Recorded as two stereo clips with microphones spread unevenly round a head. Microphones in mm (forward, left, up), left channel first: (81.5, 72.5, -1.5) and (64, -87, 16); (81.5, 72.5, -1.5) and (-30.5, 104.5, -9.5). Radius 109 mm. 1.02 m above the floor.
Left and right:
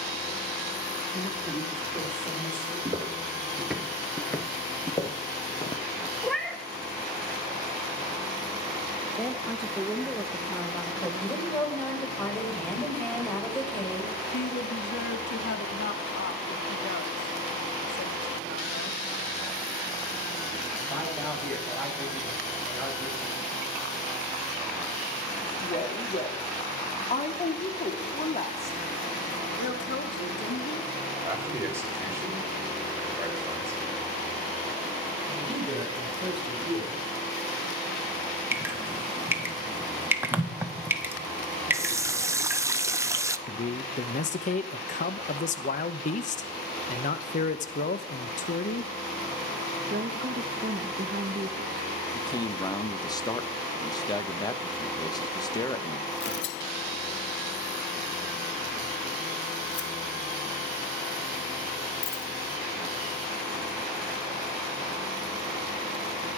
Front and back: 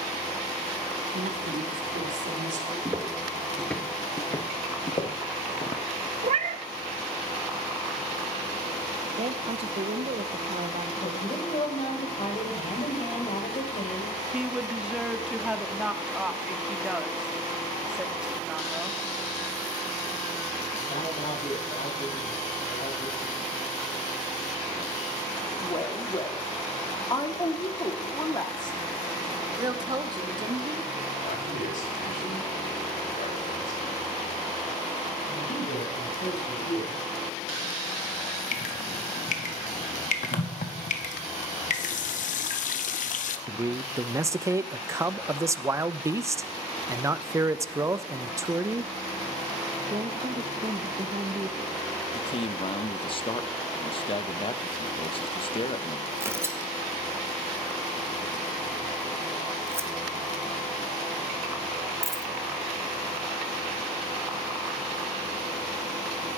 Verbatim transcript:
Then onto the window of the caravan. The little old man departed hand in hand out of the cave. He would deserve to have it knocked off if he does, said Mister Monroe. Find it out here, but I'll give you. I'll give you. Well, well, I owe you both one last. Bill told you, didn't he? After the execution, you do that in the first of the year. We domesticate a cub of this wild beast and not fear its growth and maturity? He came round with a start and staggered back a few paces to stare at me.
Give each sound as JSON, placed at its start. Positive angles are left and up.
{"t": 1.1, "sound": "a woman speaking", "azimuth_deg": 150, "distance_m": 1.5}
{"t": 2.9, "sound": "footsteps", "azimuth_deg": -135, "distance_m": 1.2}
{"t": 6.2, "sound": "a cat meowing", "azimuth_deg": 175, "distance_m": 0.7}
{"t": 9.2, "sound": "a woman speaking", "azimuth_deg": 170, "distance_m": 1.0}
{"t": 11.0, "sound": "a woman speaking", "azimuth_deg": 5, "distance_m": 5.0}
{"t": 14.3, "sound": "a woman speaking", "azimuth_deg": 80, "distance_m": 1.6}
{"t": 20.9, "sound": "a man speaking", "azimuth_deg": 0, "distance_m": 7.0}
{"t": 25.6, "sound": "a woman speaking", "azimuth_deg": 40, "distance_m": 2.5}
{"t": 29.6, "sound": "a woman speaking", "azimuth_deg": 110, "distance_m": 2.5}
{"t": 31.2, "sound": "a man speaking", "azimuth_deg": -20, "distance_m": 5.5}
{"t": 35.3, "sound": "a man speaking", "azimuth_deg": -40, "distance_m": 4.5}
{"t": 38.5, "sound": "dripping", "azimuth_deg": -20, "distance_m": 1.7}
{"t": 41.7, "sound": "a running tap", "azimuth_deg": -25, "distance_m": 0.7}
{"t": 43.5, "sound": "a man speaking", "azimuth_deg": 105, "distance_m": 0.7}
{"t": 49.9, "sound": "a woman speaking", "azimuth_deg": -145, "distance_m": 0.7}
{"t": 52.1, "sound": "a man speaking", "azimuth_deg": 25, "distance_m": 1.1}
{"t": 56.2, "sound": "tearing paper", "azimuth_deg": 95, "distance_m": 1.5}
{"t": 62.0, "sound": "a dropped coin", "azimuth_deg": 70, "distance_m": 0.9}